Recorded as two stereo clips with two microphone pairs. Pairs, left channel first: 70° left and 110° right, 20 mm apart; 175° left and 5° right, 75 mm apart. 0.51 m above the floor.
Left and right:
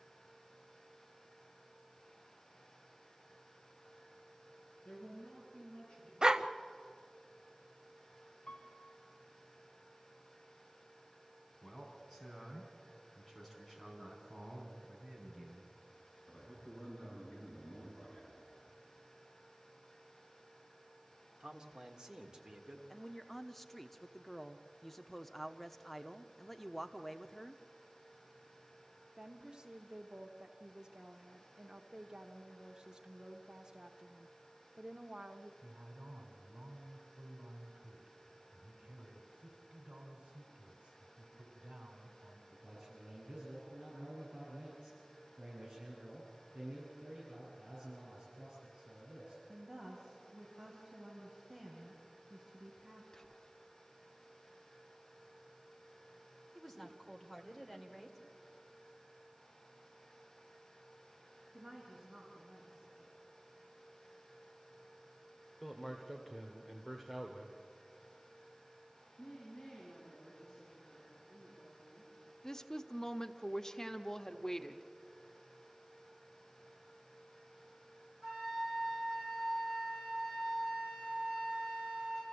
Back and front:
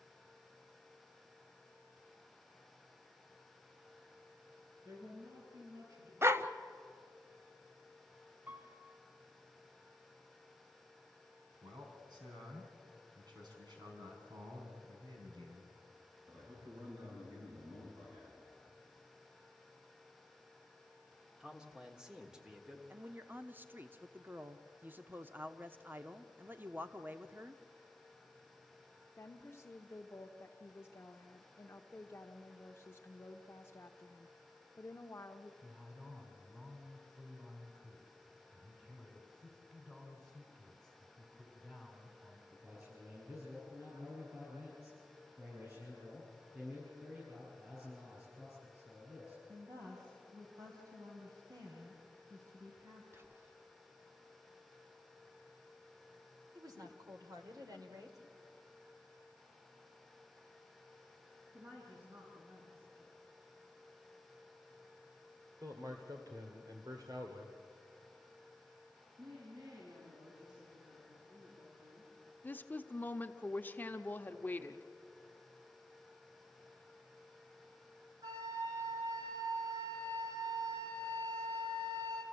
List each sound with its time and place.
4.8 s a man speaking: 35° left, 8.5 m; by 6.1 s 30° left, 9 m
6.2 s a dog barking: 55° right, 0.7 m
8.5 s a piano: 55° left, 2.5 m
11.6 s a man speaking: 15° right, 4.5 m
16.3 s a man speaking: straight ahead, 7 m
21.4 s a man speaking: 75° right, 1.7 m
22.9 s a man speaking: 10° left, 0.7 m
29.2 s a woman speaking: 140° right, 0.9 m
35.6 s a man speaking: 75° right, 3 m
42.5 s a man speaking: 65° right, 8 m
49.5 s a woman speaking: 40° right, 3.5 m
53.1 s whispering: 30° left, 1.0 m
56.5 s a woman speaking: 10° right, 2 m
61.5 s a woman speaking: 45° right, 4.5 m
65.6 s a man speaking: 15° right, 1.7 m
69.2 s a woman speaking: 20° left, 4.5 m
72.4 s a woman speaking: 120° left, 0.9 m
78.2 s a flute: 45° right, 4 m